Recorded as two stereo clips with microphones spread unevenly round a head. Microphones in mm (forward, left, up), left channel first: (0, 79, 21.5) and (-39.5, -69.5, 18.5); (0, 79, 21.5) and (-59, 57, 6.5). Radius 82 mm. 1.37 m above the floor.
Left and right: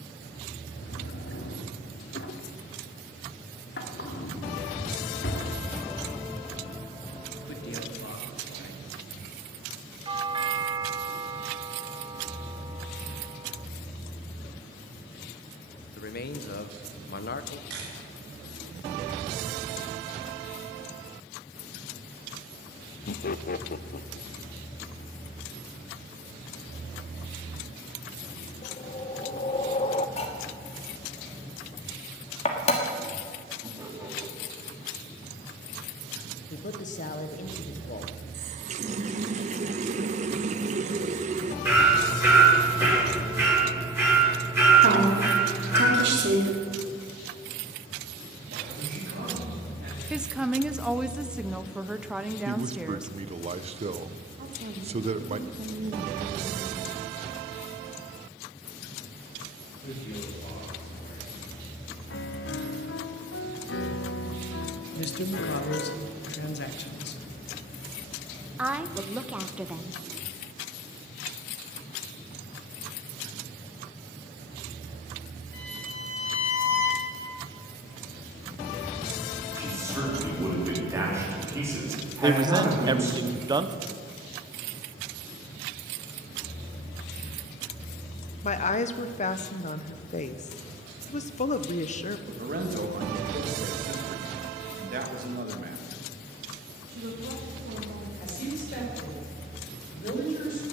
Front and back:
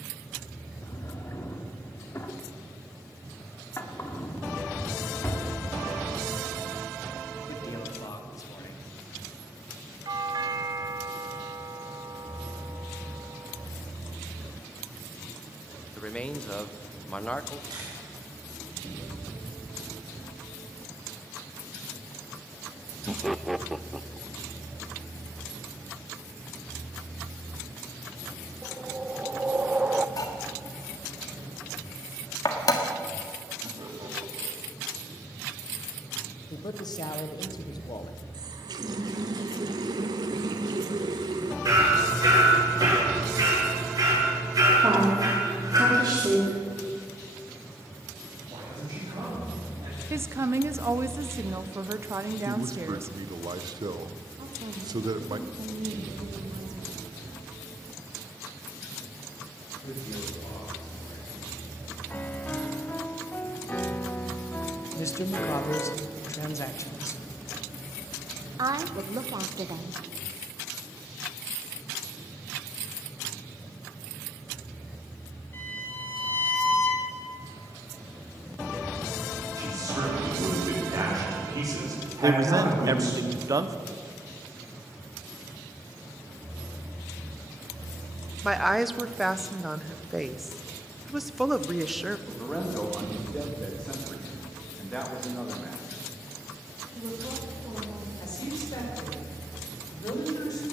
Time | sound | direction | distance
0.8 | a drawer | 55° left | 1.6 m
7.5 | a man speaking | 45° left | 2 m
10.1 | a doorbell | 165° right | 1.1 m
16.0 | a man speaking | 95° left | 1.0 m
17.7 | a camera shutter | 120° right | 5.5 m
23.1 | laughter | 110° left | 0.5 m
28.6 | a whoosh | 125° left | 0.7 m
30.2 | cutlery clinking | 20° left | 1.6 m
33.6 | laughter | straight behind | 3.5 m
36.5 | a man speaking | 35° left | 1.1 m
38.3 | a running tap | 140° right | 0.6 m
41.6 | hammering | straight behind | 8 m
44.8 | a woman speaking | 115° right | 3.5 m
48.5 | a man speaking | 130° right | 4 m
50.1 | a woman speaking | 170° left | 0.8 m
52.5 | a man speaking | 155° right | 0.7 m
54.4 | a woman speaking | 145° right | 1.6 m
59.8 | a man speaking | 25° left | 8 m
62.1 | a piano | 85° left | 0.8 m
65.0 | a man speaking | 65° left | 1.3 m
68.6 | a woman speaking | 175° left | 0.9 m
75.5 | a violin | 70° left | 8 m
79.6 | a man speaking | 175° right | 4 m
82.2 | a man speaking | 165° right | 0.9 m
88.4 | a woman speaking | 120° left | 0.9 m
92.3 | a man speaking | 65° right | 2.0 m
96.9 | a woman speaking | 100° right | 2.5 m
98.2 | a woman speaking | 30° left | 4.5 m